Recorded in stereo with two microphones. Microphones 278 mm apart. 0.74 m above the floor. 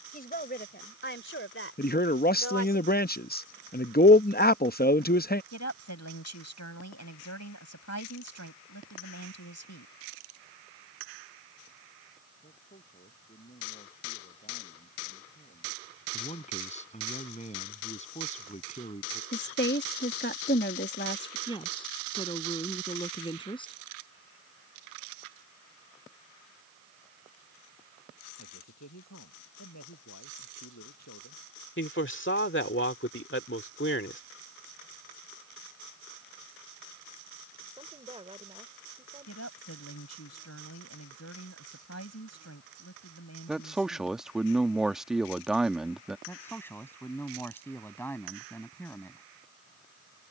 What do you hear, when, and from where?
0.1 s a woman speaking: 30° left (ahead or behind); by 2.8 s 70° left (ahead or behind)
1.8 s a man speaking: 35° left (ahead or behind)
5.5 s a woman speaking: 75° left (ahead or behind)
12.4 s a man speaking: 30° left (ahead or behind)
16.1 s a man speaking: 25° left (ahead or behind)
19.3 s a woman speaking: 40° left (ahead or behind)
21.5 s a woman speaking: 20° left (ahead or behind)
28.4 s a man speaking: 70° left (ahead or behind)
31.8 s a man speaking: 45° left (ahead or behind)
37.8 s a woman speaking: 20° right (ahead or behind)
39.3 s a woman speaking: 65° left (ahead or behind)
43.5 s a man speaking: centre (ahead or behind)
46.3 s a man speaking: 10° left (ahead or behind)